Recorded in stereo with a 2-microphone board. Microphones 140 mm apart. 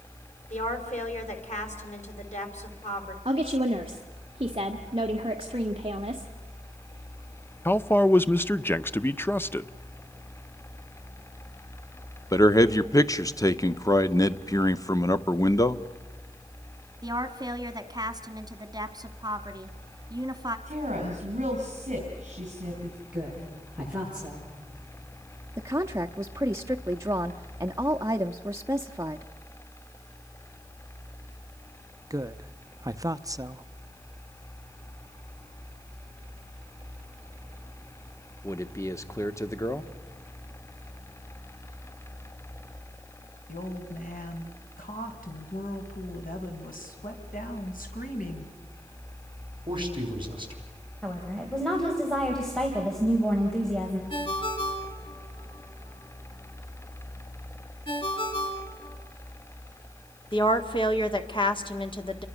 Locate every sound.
0.5 s a woman speaking: 55° left (ahead or behind), 3.5 m
3.2 s a woman speaking: 40° right (ahead or behind), 1.3 m
7.7 s a man speaking: 15° left (ahead or behind), 0.6 m
12.3 s a man speaking: 25° left (ahead or behind), 0.7 m
17.0 s a woman speaking: 30° right (ahead or behind), 1.4 m
20.7 s a woman speaking: 55° right (ahead or behind), 4 m
23.1 s a woman speaking: 10° right (ahead or behind), 10 m
25.6 s a woman speaking: 20° right (ahead or behind), 0.7 m
32.1 s a woman speaking: 25° right (ahead or behind), 0.6 m
38.4 s a man speaking: 20° left (ahead or behind), 1.0 m
43.5 s a woman speaking: 80° left, 4 m
49.7 s a man speaking: 35° right (ahead or behind), 4 m
51.0 s a woman speaking: 5° left (ahead or behind), 3 m
54.1 s a ringtone: 40° left (ahead or behind), 3 m
60.3 s a woman speaking: 35° left (ahead or behind), 1.5 m